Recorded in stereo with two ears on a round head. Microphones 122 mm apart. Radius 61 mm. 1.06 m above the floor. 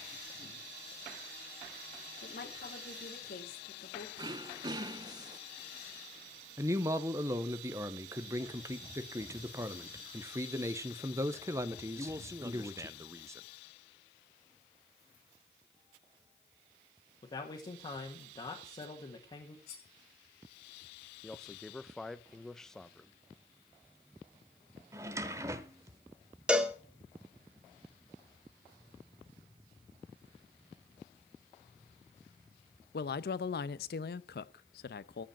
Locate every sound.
2.2 s a woman speaking: 75° left (ahead or behind), 4 m
4.2 s throat clearing: 30° right (ahead or behind), 0.5 m
6.6 s a man speaking: 20° right (ahead or behind), 0.8 m
11.9 s a man speaking: 20° right (ahead or behind), 0.8 m
17.2 s a man speaking: 30° left (ahead or behind), 1.7 m
19.7 s cutlery clinking: 85° left, 6.5 m
21.2 s a man speaking: 5° left (ahead or behind), 0.7 m
24.9 s a drawer: 20° right (ahead or behind), 0.9 m
26.5 s a cowbell: 10° right (ahead or behind), 1.1 m
32.9 s a woman speaking: 80° left, 0.7 m